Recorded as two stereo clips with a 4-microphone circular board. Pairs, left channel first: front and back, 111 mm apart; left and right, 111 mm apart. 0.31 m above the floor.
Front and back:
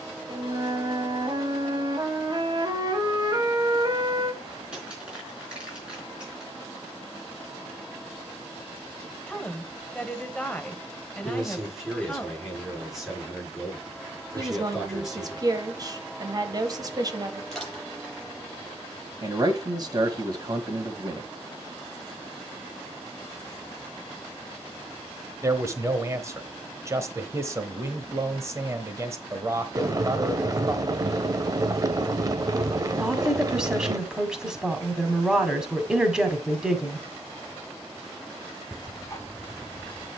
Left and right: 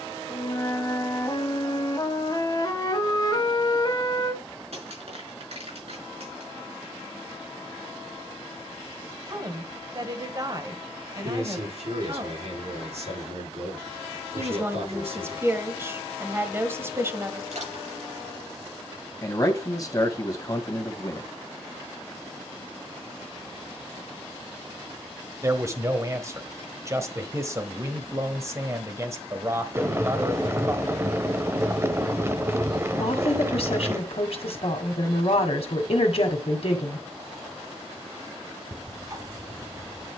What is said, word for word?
That is a guy. And he I was so furious when I handed her like seven hundred gold. He was one of Lucius Peerage, and had no suspicion of it. And right from the start, he was confident of winning. There was no answer, just the hiss of wind-blown sand against the rock and the gutter of the cup. After the procession approached the spot where their marauders were energetically digging,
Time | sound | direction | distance
0.3 | a flute | 140° left | 1.0 m
4.7 | crushing | 100° right | 4.5 m
9.3 | a woman speaking | 75° right | 1.2 m
11.2 | a man speaking | 95° right | 5 m
14.3 | a woman speaking | 145° right | 1.2 m
17.5 | crushing | 90° right | 6 m
19.2 | a man speaking | 140° left | 2.0 m
25.4 | a man speaking | 135° right | 1.0 m
29.8 | boiling | 145° right | 0.6 m
33.0 | a woman speaking | 95° left | 1.9 m
38.7 | ticking | 55° right | 2 m